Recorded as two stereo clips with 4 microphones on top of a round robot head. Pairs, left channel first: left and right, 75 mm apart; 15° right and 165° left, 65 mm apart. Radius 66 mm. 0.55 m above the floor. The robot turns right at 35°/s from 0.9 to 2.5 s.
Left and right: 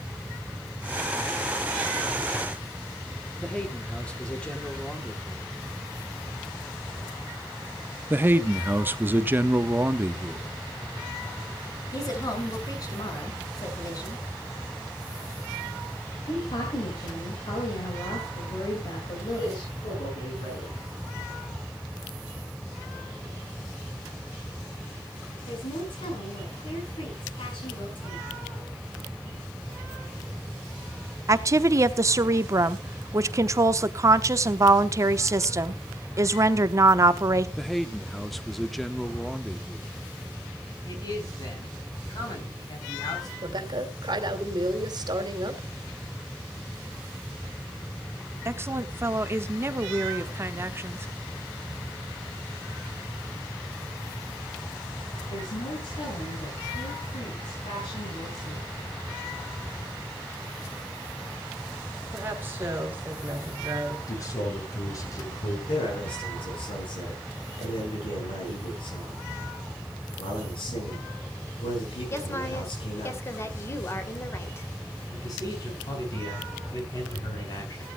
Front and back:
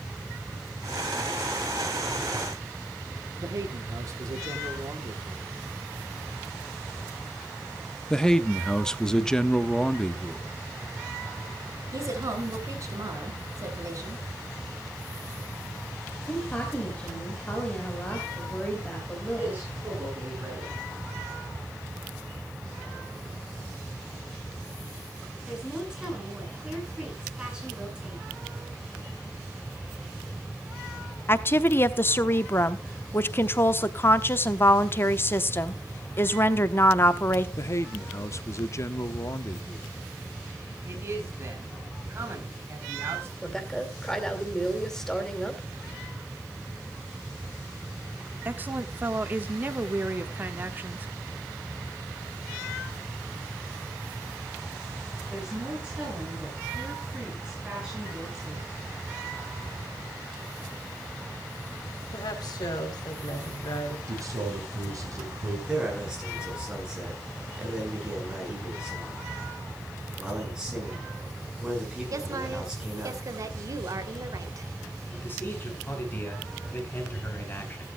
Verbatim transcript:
The Hayden House was a general rendezvous. The Hayden House was a general rendezvous. He's at home. We'll preach tomorrow, said Felicia. In talking to Jane, Pollyanna lost the worried about the little squirrel we heard. There's no telling what Clear Creek's passion will take. Activity of the cerebrum, which controls the conscious and voluntary system, is rendered non-operational. The Hayden House was a general rendezvous. It is then. Come on, Hayden House. Rebecca cried out Amelia, starting up. Excellent fellow is never weary of kind actions. There's no telling what Clear Creek's passion will take. Perhaps so, said Maggie Drive. Dick saw the faces of Clear. They're not resting until sunset, and then began my evening song. While I was singing, one of the people yes, from the house came out. Yes, Cosette, you are in the right. The siege of Polydea could enter her in action.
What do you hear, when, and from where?
3.4 s a man speaking: 160° left, 2 m
8.1 s a man speaking: 85° right, 1.0 m
11.9 s a woman speaking: 130° left, 6.5 m
16.3 s a woman speaking: 55° left, 4 m
19.4 s a man speaking: 105° left, 9.5 m
25.5 s a woman speaking: 90° left, 9.5 m
31.3 s a woman speaking: 55° right, 1.0 m
37.6 s a man speaking: straight ahead, 1.0 m
40.8 s a man speaking: 115° left, 3.5 m
43.4 s a woman speaking: 95° right, 2.5 m
48.5 s a woman speaking: 140° right, 1.3 m
55.3 s a woman speaking: 90° left, 7 m
62.1 s a woman speaking: 25° right, 3.5 m
64.1 s a man speaking: 130° left, 7 m
65.7 s a man speaking: 90° left, 9.5 m
72.1 s a woman speaking: 140° left, 2.5 m
75.1 s a man speaking: 45° left, 7 m